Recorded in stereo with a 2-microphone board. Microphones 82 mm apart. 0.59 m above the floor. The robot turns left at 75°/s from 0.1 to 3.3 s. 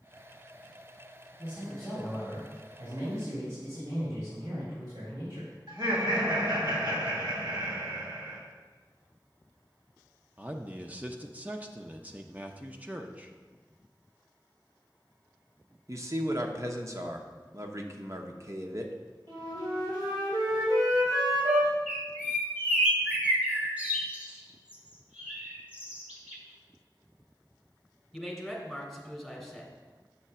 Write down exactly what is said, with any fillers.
This end result, however, has many serious disadvantages inherent to its very nature. I'm the assistant sexton at Saint Matthew's Church. You see what our peasants are, Mavriki Mavrikevit. You may direct Marks to do as I have said.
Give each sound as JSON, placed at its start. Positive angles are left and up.
{"t": 1.4, "sound": "a man speaking", "azimuth_deg": 35, "distance_m": 3.0}
{"t": 5.7, "sound": "laughter", "side_deg": -70, "distance_m": 3.0}
{"t": 10.4, "sound": "a man speaking", "side_deg": -20, "distance_m": 0.6}
{"t": 15.9, "sound": "a man speaking", "side_deg": -40, "distance_m": 0.7}
{"t": 19.3, "sound": "a flute", "side_deg": -65, "distance_m": 2.5}
{"t": 21.9, "sound": "a bird", "side_deg": -15, "distance_m": 1.6}
{"t": 28.1, "sound": "a man speaking", "side_deg": -5, "distance_m": 2.0}